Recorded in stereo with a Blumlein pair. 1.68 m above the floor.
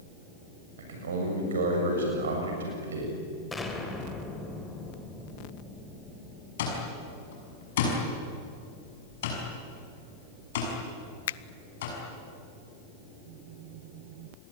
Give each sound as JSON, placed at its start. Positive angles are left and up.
{"t": 0.8, "sound": "a man speaking", "azimuth_deg": -65, "distance_m": 7.5}
{"t": 3.5, "sound": "an explosion", "azimuth_deg": 10, "distance_m": 4.0}
{"t": 6.6, "sound": "an alarm clock", "azimuth_deg": 55, "distance_m": 6.5}
{"t": 11.3, "sound": "a finger snap", "azimuth_deg": 60, "distance_m": 0.6}